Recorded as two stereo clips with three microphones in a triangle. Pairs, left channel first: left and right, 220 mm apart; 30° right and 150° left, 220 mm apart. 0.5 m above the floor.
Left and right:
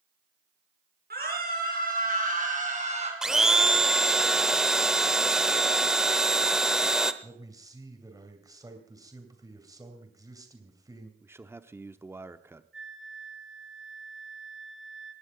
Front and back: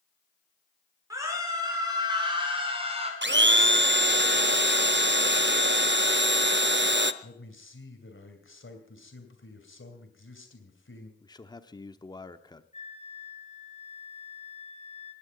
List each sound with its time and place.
1.1 s a scream: 135° right, 7.5 m; by 3.1 s 150° right, 5.5 m
3.2 s a blender: 175° right, 0.7 m
7.2 s a man speaking: 15° right, 2.5 m
11.2 s a man speaking: 35° right, 0.8 m
12.7 s a flute: 90° right, 2.5 m